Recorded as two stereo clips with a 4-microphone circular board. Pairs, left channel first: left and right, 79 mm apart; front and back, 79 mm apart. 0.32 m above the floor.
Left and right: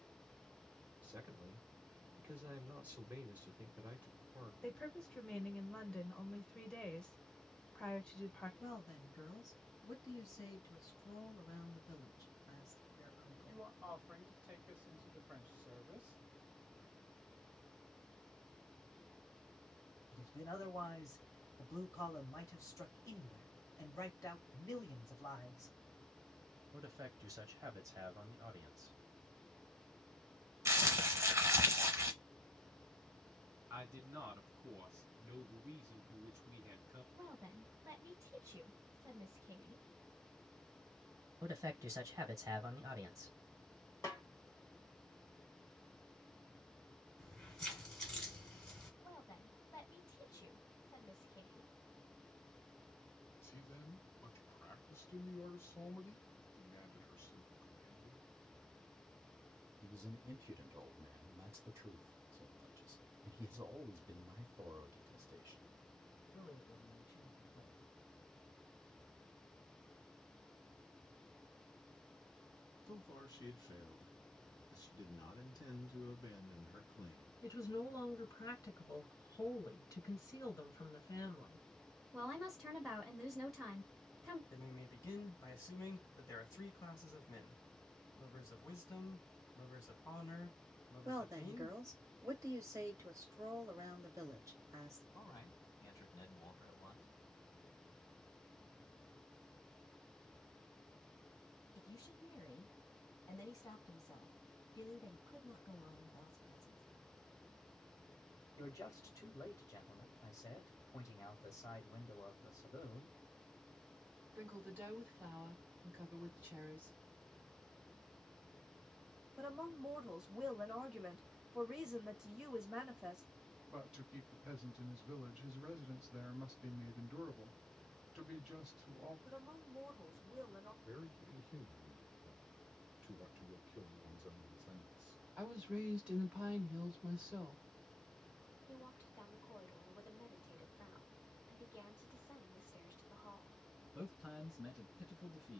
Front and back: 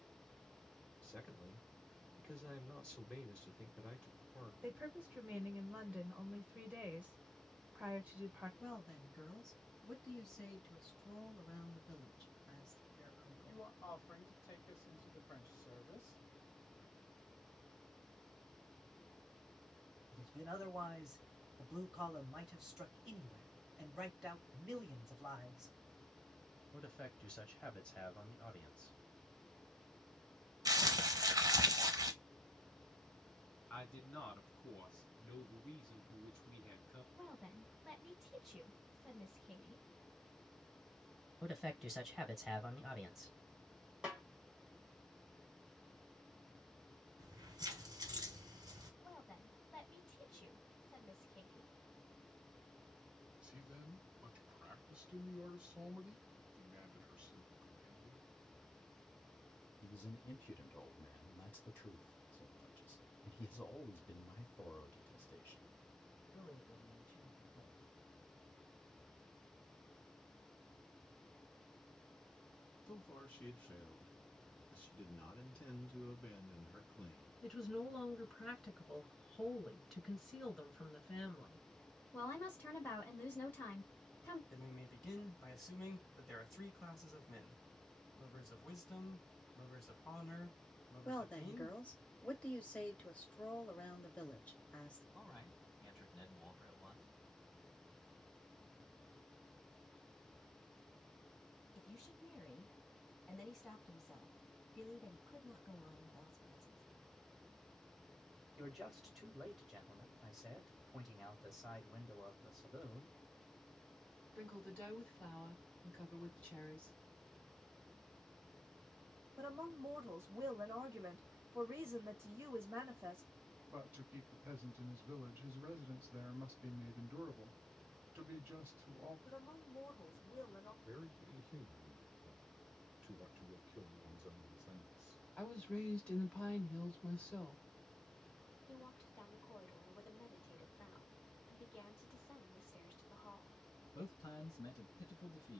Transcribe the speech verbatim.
Secondly, because I am not so vain as to think that I took part. They purposed remaining in London only three days prior to departure. Well then, girls, what do you say to a stroll around the village? Asked their uncle. You are offering to take us into the French service? If it had been otherwise, the blue collar might have struck anywhere and wiped out millions of lives. What effect do such habits have on the audience? I did not, of course, know the reason for which we had come. Well then, let me teach you, said Miss Katie. What effect do such habits have on the audience? Well then, let me teach you, said Miss Katie. Is he then much practiced in the art of psalmody? Demanded her simple companion. He was an impudent old man, that's the truth, said the Duchess, and he has always been my thorough detestation. Surely it will be a change of plan. So far she had failed, as she did not intend to abandon her claim. It was no longer practicable wholly to conceal them from the family. Well, I must turn about and lose no time. Come. Then we may begin by assuming that there are three classes of men. Lovers of wisdom, lovers of honor, lovers well, of then, gain. Girls, what do you say to a stroll around the village? Asked. All right, answered Ned and Walter at once. If you should marry, and then he stopped himself, feeling that he could not go on in Belle's presence. You're just too late, gentlemen, I said, pointing out the side window of the saloon. Sprinkle the dough with flour and cover with the cherries. But among mortals will an argument, for reason that to you is manifest. But to keep the peasant in his village, his residence there must be made endurable. To be just to all. But among mortals will an argument. Very inhuman in your point, to want to go killing one's own descendants. I was raised in the Pine Hills myself. He walked down the corridor with a meditative frown, and began to descend the stairs to the hall. Both plans met a pitiful defeat.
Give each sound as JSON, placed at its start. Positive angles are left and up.
{"t": 1.0, "sound": "a man speaking", "azimuth_deg": -60, "distance_m": 1.1}
{"t": 4.6, "sound": "a woman speaking", "azimuth_deg": 145, "distance_m": 0.9}
{"t": 8.6, "sound": "a woman speaking", "azimuth_deg": 75, "distance_m": 1.9}
{"t": 13.4, "sound": "a man speaking", "azimuth_deg": -25, "distance_m": 1.2}
{"t": 20.1, "sound": "a man speaking", "azimuth_deg": 95, "distance_m": 1.5}
{"t": 26.7, "sound": "a man speaking", "azimuth_deg": -75, "distance_m": 1.2}
{"t": 30.6, "sound": "crumpling", "azimuth_deg": -145, "distance_m": 0.6}
{"t": 33.7, "sound": "a man speaking", "azimuth_deg": -75, "distance_m": 1.6}
{"t": 37.1, "sound": "a woman speaking", "azimuth_deg": -95, "distance_m": 1.6}
{"t": 41.4, "sound": "a man speaking", "azimuth_deg": -90, "distance_m": 1.3}
{"t": 44.0, "sound": "a snare drum", "azimuth_deg": 110, "distance_m": 1.0}
{"t": 47.2, "sound": "keys jangling", "azimuth_deg": 170, "distance_m": 1.1}
{"t": 49.0, "sound": "a woman speaking", "azimuth_deg": 80, "distance_m": 1.7}
{"t": 53.4, "sound": "a man speaking", "azimuth_deg": 115, "distance_m": 1.0}
{"t": 59.8, "sound": "a man speaking", "azimuth_deg": -55, "distance_m": 1.1}
{"t": 66.3, "sound": "a man speaking", "azimuth_deg": 80, "distance_m": 1.8}
{"t": 72.9, "sound": "a man speaking", "azimuth_deg": 70, "distance_m": 1.5}
{"t": 77.4, "sound": "a woman speaking", "azimuth_deg": 85, "distance_m": 1.8}
{"t": 82.1, "sound": "a woman speaking", "azimuth_deg": -5, "distance_m": 1.2}
{"t": 84.5, "sound": "a man speaking", "azimuth_deg": 85, "distance_m": 1.9}
{"t": 91.0, "sound": "a woman speaking", "azimuth_deg": -70, "distance_m": 1.0}
{"t": 95.1, "sound": "a man speaking", "azimuth_deg": 80, "distance_m": 1.8}
{"t": 101.8, "sound": "a woman speaking", "azimuth_deg": 80, "distance_m": 1.8}
{"t": 108.5, "sound": "a man speaking", "azimuth_deg": 90, "distance_m": 1.3}
{"t": 114.3, "sound": "a woman speaking", "azimuth_deg": -55, "distance_m": 1.6}
{"t": 119.4, "sound": "a woman speaking", "azimuth_deg": -165, "distance_m": 1.0}
{"t": 123.7, "sound": "a man speaking", "azimuth_deg": -160, "distance_m": 1.5}
{"t": 129.2, "sound": "a woman speaking", "azimuth_deg": -10, "distance_m": 1.1}
{"t": 130.8, "sound": "a man speaking", "azimuth_deg": -140, "distance_m": 0.8}
{"t": 135.4, "sound": "a woman speaking", "azimuth_deg": -40, "distance_m": 1.0}
{"t": 138.7, "sound": "a woman speaking", "azimuth_deg": 60, "distance_m": 1.6}
{"t": 143.9, "sound": "a man speaking", "azimuth_deg": -5, "distance_m": 1.8}